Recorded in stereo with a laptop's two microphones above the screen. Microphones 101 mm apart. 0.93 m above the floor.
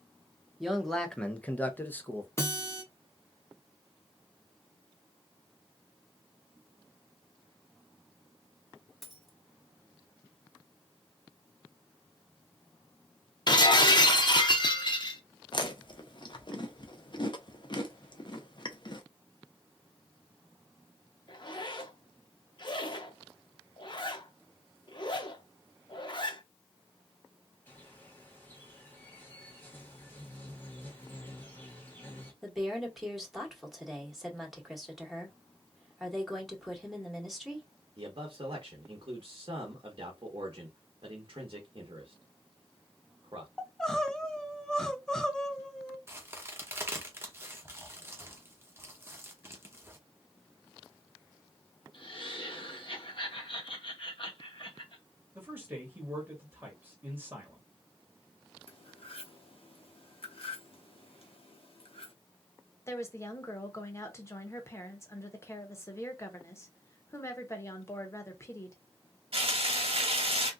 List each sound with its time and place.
0.6 s a man speaking: centre (ahead or behind), 0.7 m; by 2.3 s 20° left (ahead or behind), 0.9 m
2.4 s a guitar: 25° left (ahead or behind), 1.3 m
9.0 s a dropped coin: centre (ahead or behind), 1.8 m
13.5 s breaking glass: 45° left (ahead or behind), 0.7 m
15.5 s chewing: 45° left (ahead or behind), 0.7 m
21.3 s a zipper: 45° left (ahead or behind), 0.6 m
27.7 s a bird: 20° left (ahead or behind), 1.9 m
32.4 s a woman speaking: centre (ahead or behind), 1.8 m
38.0 s a man speaking: 45° right (ahead or behind), 0.9 m
43.6 s crying: 5° left (ahead or behind), 0.7 m
46.1 s a crack: 25° right (ahead or behind), 1.0 m
51.9 s laughter: 55° left (ahead or behind), 1.3 m
55.4 s a man speaking: 20° right (ahead or behind), 1.0 m
58.7 s cutlery clinking: 60° left (ahead or behind), 0.8 m
62.9 s a woman speaking: 25° left (ahead or behind), 0.7 m
69.3 s frying: 60° right (ahead or behind), 1.1 m